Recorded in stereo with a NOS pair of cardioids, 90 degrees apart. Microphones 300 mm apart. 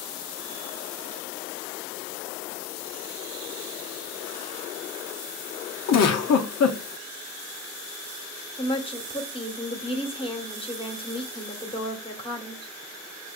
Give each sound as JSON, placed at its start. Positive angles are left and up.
{"t": 5.9, "sound": "a giggle", "azimuth_deg": 60, "distance_m": 0.8}
{"t": 8.6, "sound": "a woman speaking", "azimuth_deg": 20, "distance_m": 1.2}